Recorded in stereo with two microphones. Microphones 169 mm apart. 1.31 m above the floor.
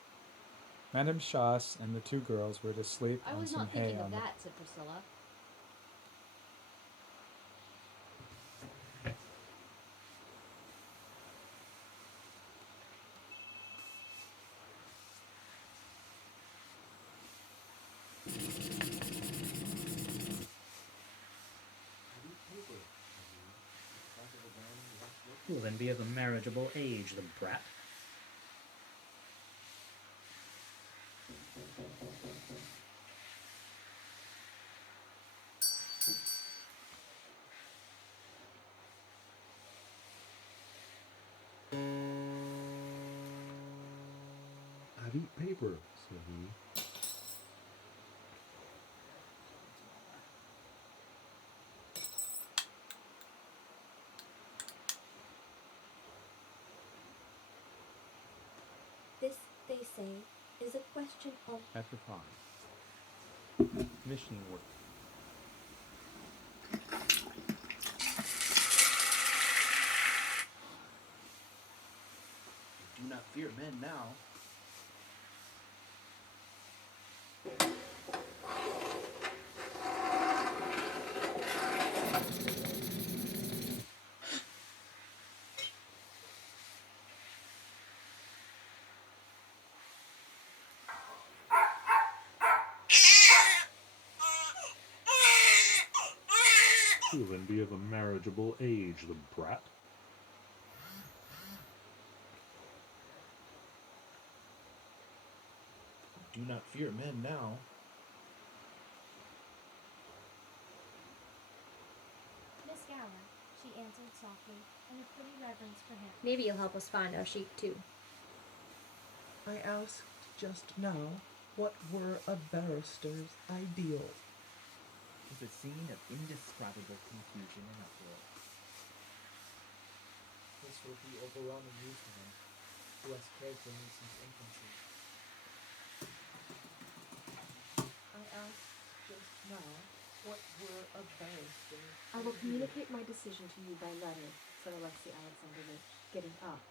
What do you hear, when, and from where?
0.9 s a man speaking: 35° right (ahead or behind), 0.5 m
3.2 s a woman speaking: 30° right (ahead or behind), 1.3 m
8.2 s a drawer: 10° left (ahead or behind), 2.5 m
13.3 s a ringtone: 15° left (ahead or behind), 2.5 m
18.3 s writing: 55° left (ahead or behind), 0.5 m
22.1 s a man speaking: 35° left (ahead or behind), 2.5 m
25.5 s a man speaking: 80° right, 0.9 m
31.3 s knocking: 5° right (ahead or behind), 2 m
35.6 s a doorbell: 45° left (ahead or behind), 1.9 m
41.7 s a guitar: 65° left (ahead or behind), 0.9 m
45.0 s a man speaking: 70° left (ahead or behind), 0.7 m
46.8 s cutlery clinking: 30° left (ahead or behind), 0.6 m
52.6 s a crack: 5° right (ahead or behind), 0.8 m
59.2 s a woman speaking: 40° left (ahead or behind), 1.6 m
61.7 s a man speaking: 5° right (ahead or behind), 0.6 m
63.6 s chewing: 15° right (ahead or behind), 0.9 m
68.0 s frying: 5° right (ahead or behind), 0.8 m
70.5 s whispering: 25° right (ahead or behind), 0.7 m
72.8 s a man speaking: 5° left (ahead or behind), 2.5 m
77.5 s keys jangling: 5° left (ahead or behind), 0.7 m
82.0 s writing: 75° right (ahead or behind), 0.7 m
84.2 s a gasp: 10° left (ahead or behind), 2 m
85.5 s a clink: 20° left (ahead or behind), 2.5 m
90.9 s a dog barking: centre (ahead or behind), 1.3 m
92.9 s a baby crying: 50° left (ahead or behind), 1.1 m
97.1 s a man speaking: 40° left (ahead or behind), 0.6 m
100.6 s a phone buzzing: 15° left (ahead or behind), 1.3 m
106.2 s a man speaking: 40° right (ahead or behind), 1.1 m
112.6 s a woman speaking: 40° right (ahead or behind), 1.4 m
116.2 s a woman speaking: 65° left (ahead or behind), 0.9 m
119.5 s a woman speaking: 75° left (ahead or behind), 0.8 m
125.3 s a man speaking: 60° right (ahead or behind), 0.8 m
130.6 s a man speaking: 25° right (ahead or behind), 1.4 m
136.0 s typing on a keyboard: 45° left (ahead or behind), 1.8 m
138.1 s a woman speaking: 10° right (ahead or behind), 2 m
142.1 s a woman speaking: 5° left (ahead or behind), 2.0 m